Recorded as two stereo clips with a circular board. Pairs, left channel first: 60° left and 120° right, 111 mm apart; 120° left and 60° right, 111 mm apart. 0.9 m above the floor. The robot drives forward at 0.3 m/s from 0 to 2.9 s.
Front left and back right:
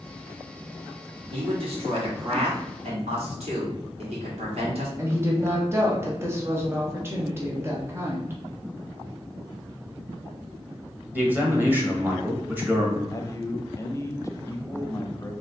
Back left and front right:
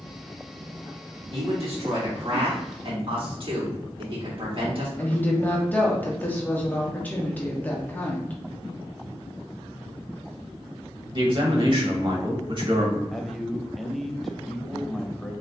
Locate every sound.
1.3 s a man speaking: 85° right, 2 m; by 4.9 s 100° right, 2 m
5.0 s a woman speaking: 175° right, 1.1 m
11.1 s a man speaking: 50° right, 1.3 m
13.1 s a man speaking: 30° left, 0.6 m